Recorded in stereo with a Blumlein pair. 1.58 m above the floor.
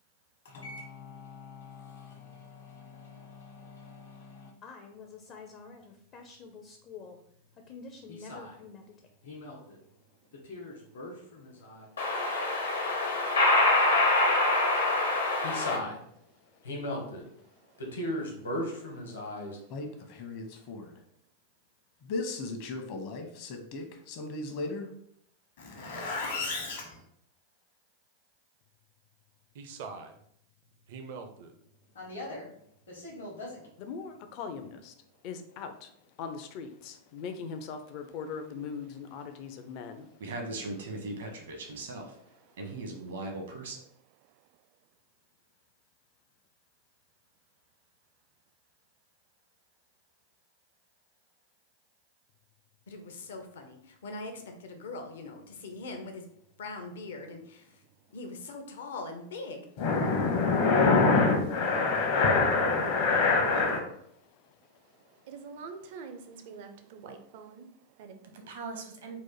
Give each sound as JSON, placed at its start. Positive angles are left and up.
{"t": 0.5, "sound": "a microwave", "azimuth_deg": 60, "distance_m": 1.1}
{"t": 4.6, "sound": "a woman speaking", "azimuth_deg": 35, "distance_m": 0.5}
{"t": 8.1, "sound": "a man speaking", "azimuth_deg": 60, "distance_m": 1.2}
{"t": 12.0, "sound": "an explosion", "azimuth_deg": 70, "distance_m": 1.0}
{"t": 15.4, "sound": "a man speaking", "azimuth_deg": 70, "distance_m": 1.3}
{"t": 19.7, "sound": "a man speaking", "azimuth_deg": 45, "distance_m": 0.8}
{"t": 25.6, "sound": "a zipper", "azimuth_deg": 55, "distance_m": 1.0}
{"t": 29.6, "sound": "a man speaking", "azimuth_deg": -55, "distance_m": 0.6}
{"t": 31.9, "sound": "a woman speaking", "azimuth_deg": 65, "distance_m": 1.0}
{"t": 33.8, "sound": "a woman speaking", "azimuth_deg": 45, "distance_m": 0.5}
{"t": 40.2, "sound": "a man speaking", "azimuth_deg": -60, "distance_m": 1.0}
{"t": 52.9, "sound": "a woman speaking", "azimuth_deg": 60, "distance_m": 0.7}
{"t": 59.8, "sound": "breathing", "azimuth_deg": 50, "distance_m": 0.8}
{"t": 65.3, "sound": "a woman speaking", "azimuth_deg": -50, "distance_m": 0.5}
{"t": 68.2, "sound": "a woman speaking", "azimuth_deg": -60, "distance_m": 0.9}